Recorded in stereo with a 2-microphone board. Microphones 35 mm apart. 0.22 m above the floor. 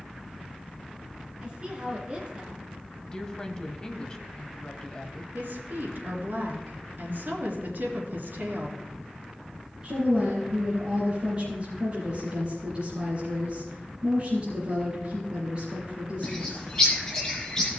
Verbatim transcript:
I see how it is now. Dear friend to an Englishman, interrupted Abby. His feet are black, and so is the tip of his tail. Chauvelin, who had all the Frenchman's prejudice against the despised race, motioned to the fellow to keep at a respectful distance.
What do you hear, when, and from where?
1.4 s a woman speaking: 30° right (ahead or behind), 3 m
3.1 s a woman speaking: 20° left (ahead or behind), 1.0 m
5.3 s a woman speaking: 65° right (ahead or behind), 3.5 m
9.8 s a woman speaking: 30° right (ahead or behind), 4 m
16.2 s a bird: 20° left (ahead or behind), 3 m